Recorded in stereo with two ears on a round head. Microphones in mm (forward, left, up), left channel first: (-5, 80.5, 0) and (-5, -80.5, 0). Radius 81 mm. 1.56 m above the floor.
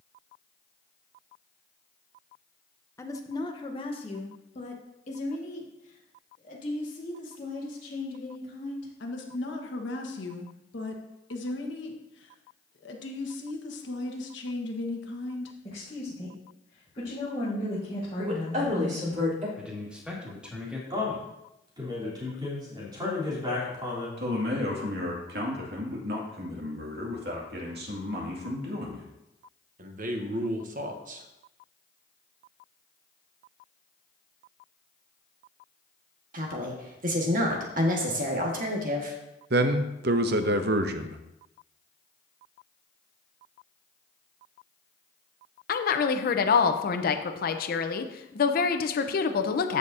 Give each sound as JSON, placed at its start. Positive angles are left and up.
{"t": 3.0, "sound": "a woman speaking", "side_deg": 15, "distance_m": 0.8}
{"t": 9.0, "sound": "a woman speaking", "side_deg": 70, "distance_m": 1.4}
{"t": 15.6, "sound": "a woman speaking", "side_deg": 35, "distance_m": 5.0}
{"t": 18.2, "sound": "a woman speaking", "side_deg": -40, "distance_m": 3.5}
{"t": 19.6, "sound": "a man speaking", "side_deg": -5, "distance_m": 2.0}
{"t": 20.9, "sound": "a man speaking", "side_deg": -25, "distance_m": 3.5}
{"t": 24.2, "sound": "a man speaking", "side_deg": -60, "distance_m": 2.0}
{"t": 29.8, "sound": "a man speaking", "side_deg": -45, "distance_m": 1.0}
{"t": 36.3, "sound": "a woman speaking", "side_deg": -45, "distance_m": 1.6}
{"t": 39.5, "sound": "a man speaking", "side_deg": -60, "distance_m": 0.7}
{"t": 45.7, "sound": "a woman speaking", "side_deg": 55, "distance_m": 0.7}